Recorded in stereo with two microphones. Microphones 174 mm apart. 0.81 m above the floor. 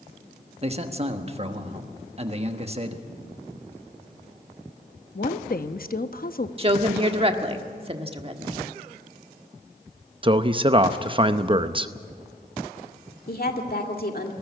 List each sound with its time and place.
0.6 s a man speaking: 40° right (ahead or behind), 1.3 m
5.2 s a woman speaking: 60° left (ahead or behind), 0.8 m
6.6 s a woman speaking: 35° right (ahead or behind), 1.4 m
10.2 s a man speaking: 30° right (ahead or behind), 0.7 m
13.3 s a woman speaking: 65° left (ahead or behind), 2.0 m